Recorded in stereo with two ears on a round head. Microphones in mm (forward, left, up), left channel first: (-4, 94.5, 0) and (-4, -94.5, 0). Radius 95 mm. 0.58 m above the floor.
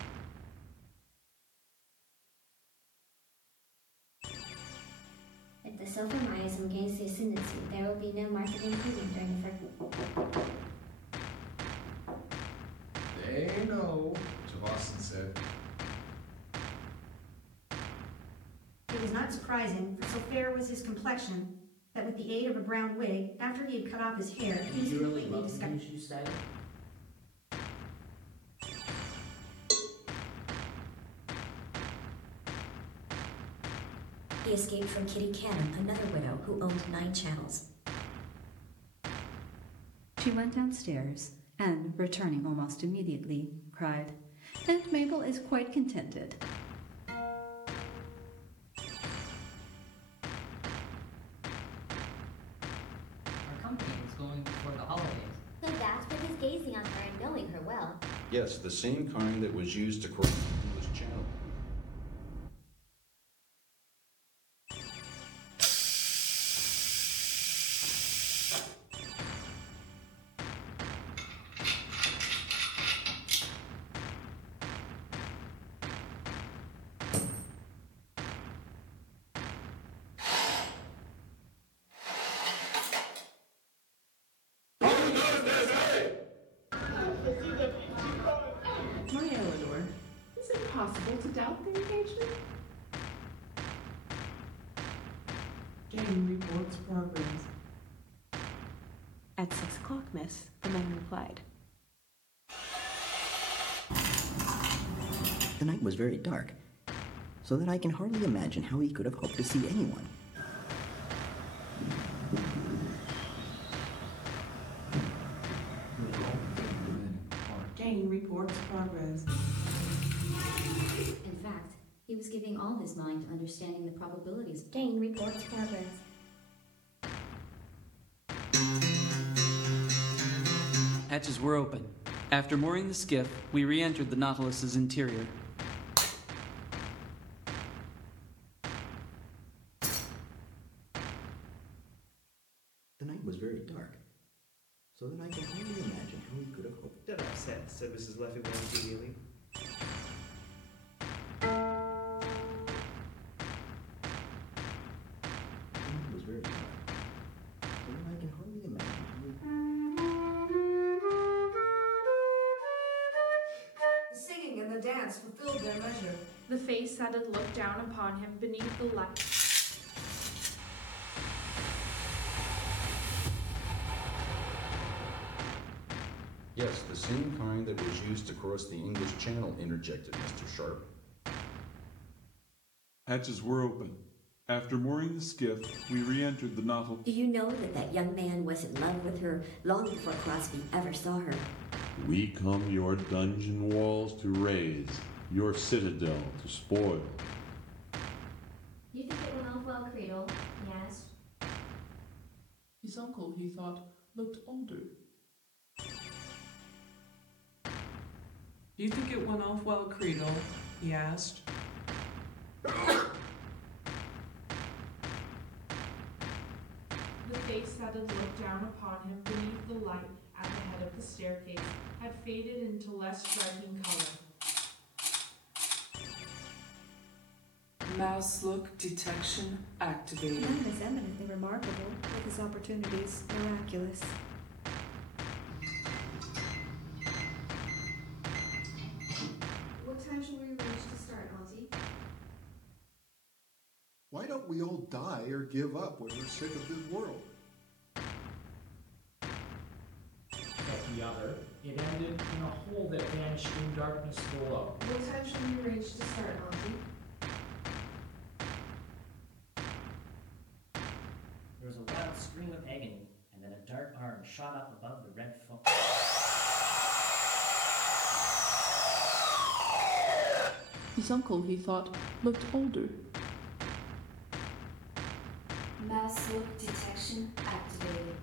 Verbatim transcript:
If the sulfamiasm gains the ascendancy, there will be no market improvement during the first... They know, Javastin said. It was not surprising, for so fair was his complexion, that with the aid of a brown wig, after he had cut off his hair, he was really completely disguised. You said? He escaped from Kitty Cannon, another widow who owned nine channels. She went downstairs and, returning almost immediately, cried, "Aunt Mabel is quite contented." Gazing on her and knowing her well. Yes, the same kind that was used to correct the English Channel. To doubt the engagement? Jane reports progress. At six o'clock, miss, the man replied. The night was very dark, so that I can hardly imagine how he could have hoped to see anyone. Jane reports progress. In fact, he was giving all his mind to understanding the probabilities. Jane reports progress. Hatches were open. After mooring the skiff, we re-entered the Nautilus's interior. The night was very dark, so that I can only imagine how he could have hoped. Dead upset, said Missus Leffingwell immediately. Dance fulfilled their measure. The face that had looked down upon him beneath the light. Yes, the same kind that was used to cross the English Channel, interjected Mister Sharp. Hatches were open. After mooring the skiff, we re-entered the Nautilus. Do you know that that young man was in love with her long before Crosby ever saw her? We come your dungeon walls to raise, your citadel to spoil. You think it went off well, Creedle? He asked. His uncle, he thought, looked older. You think it went off well, Creedle? He asked. The face that had looked down upon him beneath the light at the head of the staircase had faded into less striking color. Mouse look detection activated. None is eminently remarkable, with his opportunities miraculous. What time should we arrange to start, Auntie? Why don't we all die or give up when we're sick of this world? The other, it ended in a hole that vanished in darkness below. What time should we arrange to start, Auntie? There was a loud scream of agony, and then a dark arm shot up above the red foam. His uncle, he thought, looked older. Mouse look detection activated.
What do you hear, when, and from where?
5.6 s a woman speaking: 40° right (ahead or behind), 4 m
9.6 s knocking: 80° right, 4.5 m
13.1 s a man speaking: 65° right (ahead or behind), 4 m
18.9 s a woman speaking: 75° right (ahead or behind), 5 m
24.7 s a man speaking: 40° right (ahead or behind), 3 m
29.7 s a cowbell: 30° right (ahead or behind), 3 m
34.5 s a woman speaking: 75° right (ahead or behind), 2 m
40.2 s a woman speaking: 40° right (ahead or behind), 1.1 m
47.1 s a guitar: 75° right (ahead or behind), 3 m
53.5 s a man speaking: 40° right (ahead or behind), 5 m
55.6 s a woman speaking: 30° left (ahead or behind), 1.2 m
58.3 s a man speaking: 35° right (ahead or behind), 1.6 m
60.2 s an explosion: 20° right (ahead or behind), 0.6 m
65.6 s a hiss: 65° right (ahead or behind), 0.7 m
71.2 s breathing: 65° right (ahead or behind), 5.5 m
77.1 s a dropped coin: 45° right (ahead or behind), 5 m
80.2 s a rattle: 45° right (ahead or behind), 7 m
84.8 s a shout: 50° right (ahead or behind), 1.6 m
86.7 s laughter: 70° right (ahead or behind), 4 m
89.1 s a woman speaking: 55° right (ahead or behind), 1.9 m
95.9 s a woman speaking: 50° right (ahead or behind), 7 m
99.4 s a woman speaking: 5° left (ahead or behind), 0.8 m
102.5 s sawing: 5° right (ahead or behind), 4.5 m
103.9 s cutlery clinking: 75° right (ahead or behind), 2.5 m
105.6 s a man speaking: centre (ahead or behind), 0.6 m
110.3 s a bird: 40° right (ahead or behind), 7 m
116.0 s a man speaking: 65° right (ahead or behind), 5 m
117.8 s a woman speaking: 50° right (ahead or behind), 5 m
119.3 s a running tap: 75° left (ahead or behind), 2 m
121.2 s a woman speaking: 45° left (ahead or behind), 2.5 m
124.7 s a woman speaking: 45° right (ahead or behind), 2 m
128.5 s a guitar: 70° right (ahead or behind), 3 m
131.1 s a man speaking: centre (ahead or behind), 0.7 m
136.0 s breaking glass: 70° right (ahead or behind), 4.5 m
139.8 s keys jangling: 10° left (ahead or behind), 4.5 m
143.0 s a man speaking: 45° right (ahead or behind), 1.4 m
147.1 s a man speaking: 40° left (ahead or behind), 1.6 m
148.5 s scissors: 55° right (ahead or behind), 3.5 m
151.4 s a guitar: 60° left (ahead or behind), 0.9 m
155.8 s a man speaking: 5° left (ahead or behind), 3 m
159.4 s a flute: 55° right (ahead or behind), 2.5 m
164.1 s a woman speaking: 45° right (ahead or behind), 6.5 m
166.5 s a woman speaking: 55° right (ahead or behind), 1.9 m
169.2 s chewing: 5° right (ahead or behind), 2.5 m
170.6 s a whoosh: 10° right (ahead or behind), 0.7 m
176.6 s a man speaking: 20° right (ahead or behind), 1.6 m
183.1 s a man speaking: 15° left (ahead or behind), 0.7 m
187.1 s a woman speaking: 50° right (ahead or behind), 1.9 m
192.0 s a man speaking: 25° left (ahead or behind), 0.7 m
198.9 s a woman speaking: 70° right (ahead or behind), 4.5 m
202.8 s a woman speaking: 25° right (ahead or behind), 3 m
208.8 s a woman speaking: 45° left (ahead or behind), 1.4 m
212.6 s a sneeze: 40° right (ahead or behind), 2 m
217.2 s a woman speaking: 40° right (ahead or behind), 6 m
223.2 s a camera shutter: 10° left (ahead or behind), 4.5 m
227.9 s a woman speaking: 5° right (ahead or behind), 1.5 m
230.4 s a woman speaking: 35° right (ahead or behind), 1.1 m
235.5 s a microwave: 60° right (ahead or behind), 5 m
239.8 s a woman speaking: 55° right (ahead or behind), 6.5 m
244.1 s a man speaking: 15° right (ahead or behind), 1.2 m
250.7 s a man speaking: 70° right (ahead or behind), 5.5 m
254.8 s a woman speaking: 45° right (ahead or behind), 5.5 m
261.6 s a man speaking: 35° right (ahead or behind), 5.5 m
265.7 s sawing: 15° left (ahead or behind), 1.0 m
271.0 s a woman speaking: 20° right (ahead or behind), 0.6 m
275.8 s a woman speaking: 65° right (ahead or behind), 4.5 m